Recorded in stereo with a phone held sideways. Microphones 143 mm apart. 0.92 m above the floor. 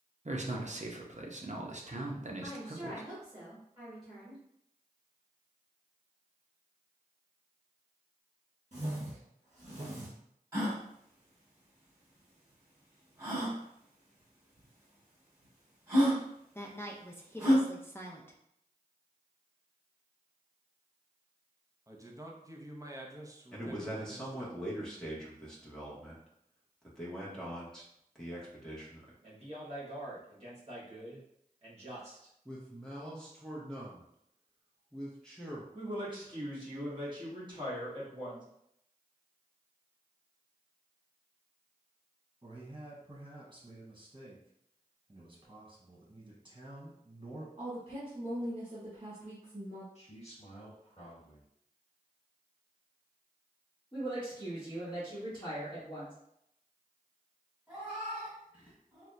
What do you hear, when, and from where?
0.2 s a man speaking: 50° right (ahead or behind), 0.6 m
2.4 s a woman speaking: 25° right (ahead or behind), 1.7 m
8.7 s a whoosh: 50° right (ahead or behind), 1.4 m
10.5 s a gasp: 20° right (ahead or behind), 1.8 m
16.6 s a woman speaking: 15° left (ahead or behind), 0.6 m
21.9 s a man speaking: 20° right (ahead or behind), 0.5 m
23.5 s a man speaking: 5° left (ahead or behind), 0.9 m
29.2 s a man speaking: 45° right (ahead or behind), 1.4 m
32.5 s a man speaking: 5° left (ahead or behind), 0.6 m
35.7 s a woman speaking: 30° right (ahead or behind), 1.5 m
42.4 s a man speaking: 30° right (ahead or behind), 0.7 m
47.6 s a woman speaking: 35° right (ahead or behind), 1.1 m
50.0 s a man speaking: 45° left (ahead or behind), 1.3 m
53.9 s a woman speaking: 25° left (ahead or behind), 1.1 m
57.7 s a cat meowing: 10° right (ahead or behind), 1.5 m